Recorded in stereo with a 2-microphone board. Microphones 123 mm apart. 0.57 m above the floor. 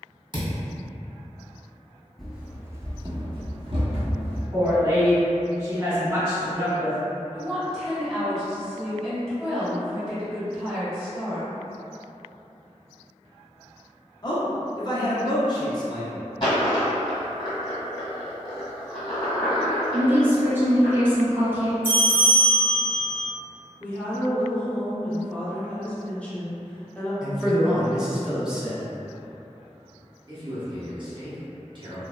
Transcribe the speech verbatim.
Poor lady, she has much to put up with. I want ten hours to sleep and twelve if I get a good tired start. Oh, if I had a boat chase, Michael. Movies Virgin McPherson called here. We have a little home and Father has mentioned, and, and further on, Missus Phillips said, if you have made a mistake, Tara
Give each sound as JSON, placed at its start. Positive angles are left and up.
{"t": 0.3, "sound": "a thud", "side_deg": -40, "distance_m": 1.3}
{"t": 2.2, "sound": "running footsteps", "side_deg": 0, "distance_m": 0.5}
{"t": 4.5, "sound": "a woman speaking", "side_deg": -25, "distance_m": 1.7}
{"t": 7.3, "sound": "a woman speaking", "side_deg": 0, "distance_m": 1.3}
{"t": 14.2, "sound": "a man speaking", "side_deg": 35, "distance_m": 0.8}
{"t": 16.4, "sound": "a dropped coin", "side_deg": 40, "distance_m": 1.4}
{"t": 19.9, "sound": "a woman speaking", "side_deg": -20, "distance_m": 0.9}
{"t": 21.8, "sound": "a bell", "side_deg": 45, "distance_m": 0.9}
{"t": 23.8, "sound": "a woman speaking", "side_deg": 10, "distance_m": 0.8}
{"t": 27.2, "sound": "a man speaking", "side_deg": -5, "distance_m": 0.6}
{"t": 30.3, "sound": "a man speaking", "side_deg": -40, "distance_m": 0.9}